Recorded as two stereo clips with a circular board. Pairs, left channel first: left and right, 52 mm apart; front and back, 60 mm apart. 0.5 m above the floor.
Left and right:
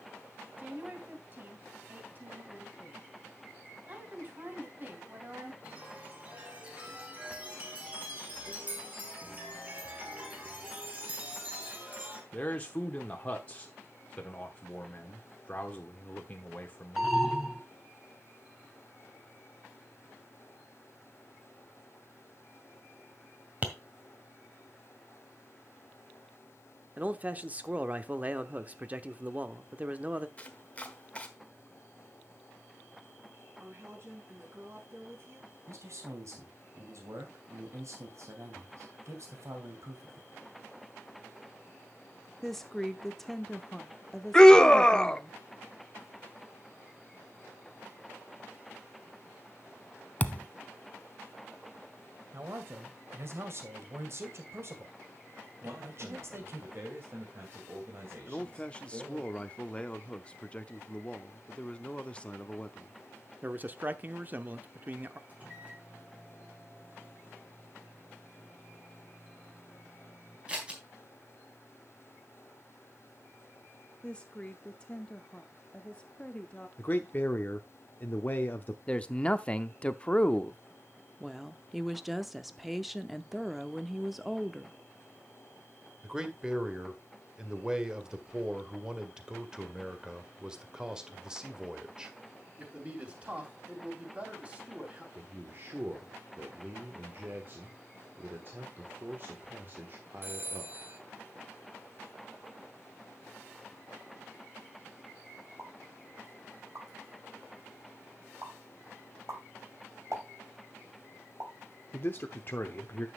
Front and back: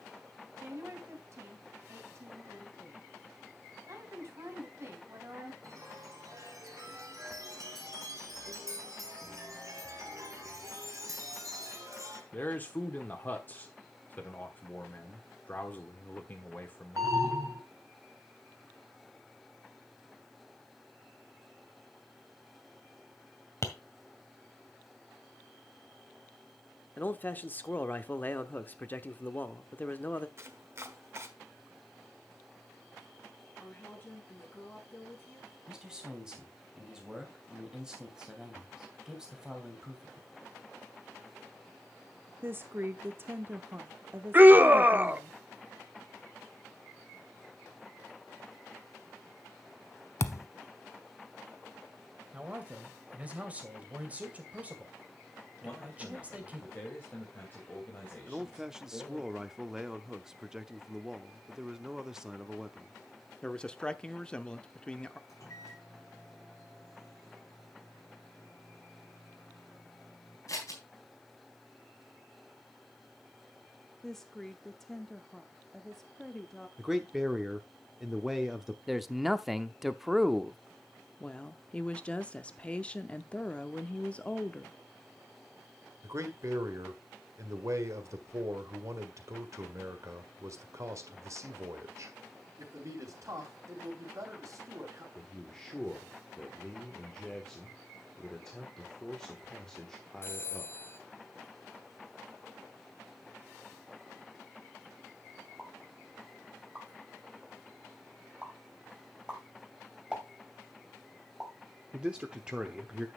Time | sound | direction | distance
0.6 | a woman speaking | 140° right | 3 m
5.6 | a chime | 150° right | 3.5 m
12.3 | a man speaking | 45° left | 1.3 m
17.0 | an alarm | 175° right | 2 m
23.6 | tapping | 35° right | 1.8 m
27.0 | a man speaking | 45° right | 0.8 m
30.4 | chopping | 145° left | 1.3 m
33.6 | a woman speaking | 60° right | 5 m
35.7 | a man speaking | 100° right | 2.5 m
42.4 | a woman speaking | 170° left | 0.8 m
44.3 | a scream | 155° left | 0.8 m
50.2 | a thud | 30° left | 0.8 m
52.3 | a man speaking | 115° right | 2.5 m
55.6 | a man speaking | 50° right | 3 m
58.3 | a man speaking | 115° left | 0.7 m
63.4 | a man speaking | 65° right | 0.8 m
65.3 | a microwave | 30° right | 5.5 m
70.5 | scissors | 20° right | 3.5 m
74.0 | a woman speaking | 75° left | 0.9 m
76.8 | a man speaking | 100° left | 0.8 m
78.9 | a man speaking | 100° left | 0.7 m
81.2 | a woman speaking | 10° right | 0.7 m
86.0 | a man speaking | 165° right | 1.6 m
92.6 | a man speaking | 155° right | 4 m
95.2 | a man speaking | 80° right | 1.8 m
100.2 | a phone ringing | 45° right | 2 m
105.6 | a pop | 105° right | 3 m
111.9 | a man speaking | 110° left | 1.0 m